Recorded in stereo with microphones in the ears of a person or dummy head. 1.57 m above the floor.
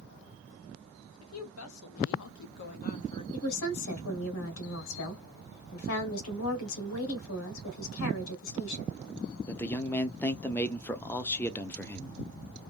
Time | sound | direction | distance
1.2 | a woman speaking | 90° left | 1.3 m
3.3 | a woman speaking | 75° left (ahead or behind) | 1.4 m
9.5 | a man speaking | 15° left (ahead or behind) | 0.6 m